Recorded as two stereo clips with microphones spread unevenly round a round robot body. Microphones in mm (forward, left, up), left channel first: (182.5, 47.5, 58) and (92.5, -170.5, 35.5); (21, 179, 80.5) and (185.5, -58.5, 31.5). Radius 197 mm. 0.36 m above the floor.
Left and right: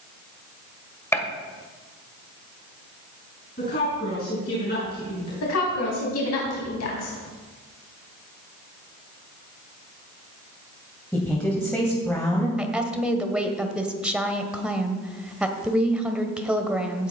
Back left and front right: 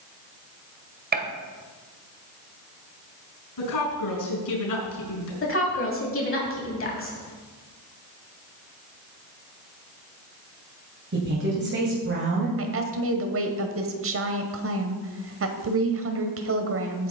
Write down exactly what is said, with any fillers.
The Cub Girls had given up keeping dust. The Cub Girls had given up keeping dust. He painted his face brown. I estimated the weight of this giant clam at three hundred kilograms.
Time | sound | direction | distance
1.1 | a gunshot | 15° right | 2 m
3.6 | a woman speaking | 130° left | 5.5 m
5.4 | a woman speaking | 80° left | 3.5 m
11.1 | a woman speaking | 15° right | 3 m
12.6 | a woman speaking | 30° right | 1.7 m